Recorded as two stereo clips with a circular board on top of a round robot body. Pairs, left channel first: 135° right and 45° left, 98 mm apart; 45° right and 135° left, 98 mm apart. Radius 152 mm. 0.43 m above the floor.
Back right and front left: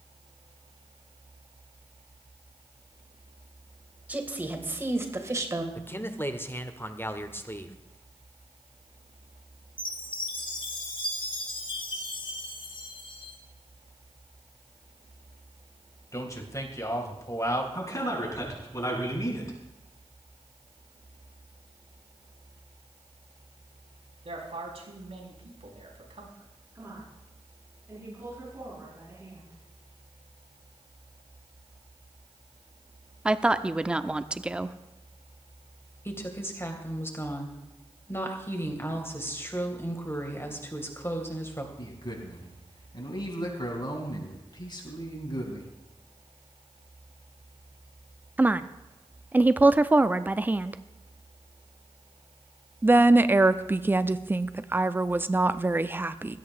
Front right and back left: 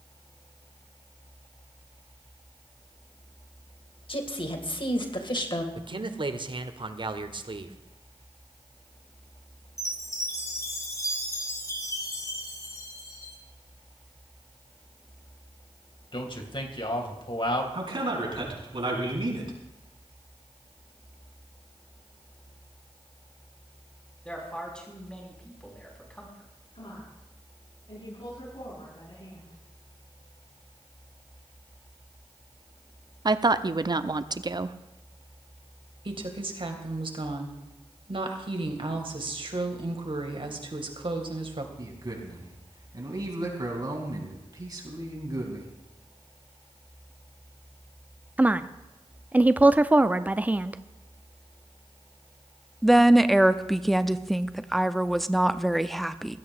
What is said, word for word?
Gypsy had seized the fishbone, but Kenneth laid his hand upon Galliard's sleeve. Don't you think you ought to pull out? How can I repent it when I really mean it? There are far too many people there for comfort. Come on. And he pulled her forward by the hand. I thought you would not want to go. He took his cap and was gone, not heeding Alice's shrill inquiry as to his clothes and his robe. Be a good man, and leave liquor alone and peacefully and goodly. Come on. And he pulled her forward by the hand. Then Eric began to think that Ira was not very happy.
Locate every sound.
4.1 s a woman speaking: 30° right, 3 m; by 5.7 s 10° right, 3 m
5.8 s a man speaking: 160° left, 1.5 m
9.8 s a chime: 105° right, 3 m
16.1 s a man speaking: 80° right, 3 m
17.7 s a man speaking: 170° left, 5.5 m
24.2 s a man speaking: 35° left, 5 m
26.8 s a woman speaking: 20° right, 7 m
33.2 s a woman speaking: 120° left, 1.0 m
36.0 s a woman speaking: 160° left, 3 m
41.8 s a man speaking: straight behind, 4 m
48.4 s a woman speaking: 85° left, 0.8 m
52.8 s a woman speaking: 40° left, 0.9 m